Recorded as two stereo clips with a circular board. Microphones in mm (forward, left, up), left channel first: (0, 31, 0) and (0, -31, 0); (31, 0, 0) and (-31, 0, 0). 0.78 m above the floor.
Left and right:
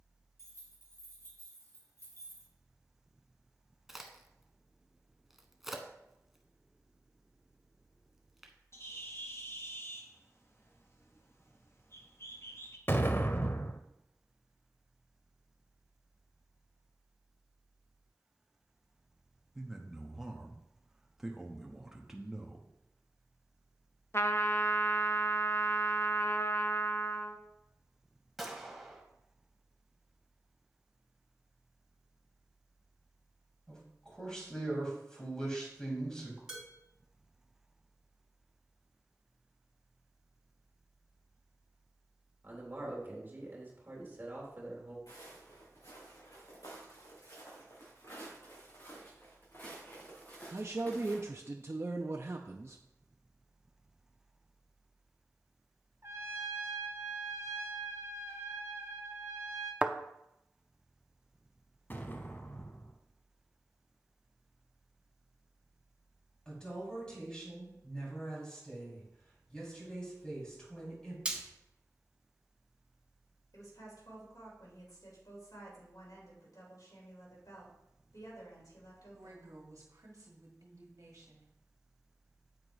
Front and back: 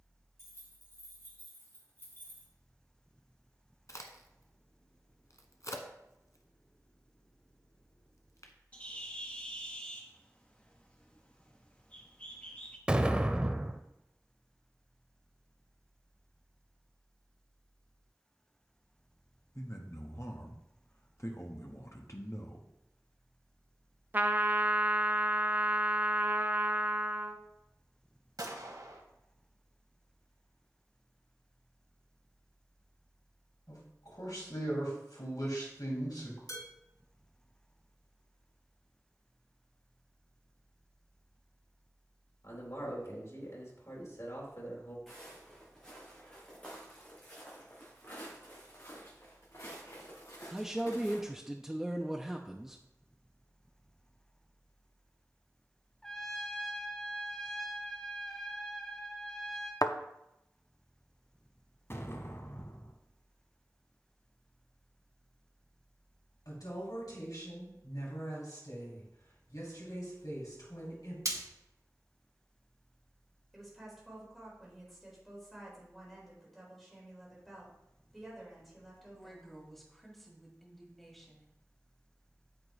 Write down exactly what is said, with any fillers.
They meant no harm. They only wanted to know. Of course they are foolish things. On the morrow, Genji and his party set off for their home. I shall be interested to learn what happens. A dull rotation, never at a stay. Yesterday's face, twin in... It was past twelve o'clock when he had stitched both sides of one end of the double chamois leather belt. The other end he left over. The boy girl was crimson with indignation.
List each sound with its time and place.
0.4 s keys jangling: 45° left, 5 m; by 2.5 s 60° left, 3 m
3.9 s a crack: 5° right, 1.1 m
8.7 s a bird: 65° left, 1.0 m
12.9 s an explosion: 110° left, 0.6 m
19.6 s a man speaking: 10° right, 1.0 m
24.1 s a trumpet: 125° left, 0.5 m
28.4 s a gunshot: straight behind, 1.5 m
33.7 s a man speaking: 10° left, 4 m
36.5 s dishes clattering: 10° right, 4.5 m
42.4 s a man speaking: 35° right, 3 m
45.1 s footsteps: 80° left, 4.5 m; by 51.2 s 25° left, 6 m
50.5 s a man speaking: 100° right, 0.6 m
56.0 s a trumpet: 80° right, 1.2 m
59.8 s a thud: 20° right, 0.5 m
61.9 s an explosion: 40° left, 1.1 m
66.5 s a woman speaking: 10° left, 5 m
71.2 s frying: 160° right, 1.3 m
73.5 s a woman speaking: 85° left, 3.5 m
79.1 s a woman speaking: 85° right, 1.6 m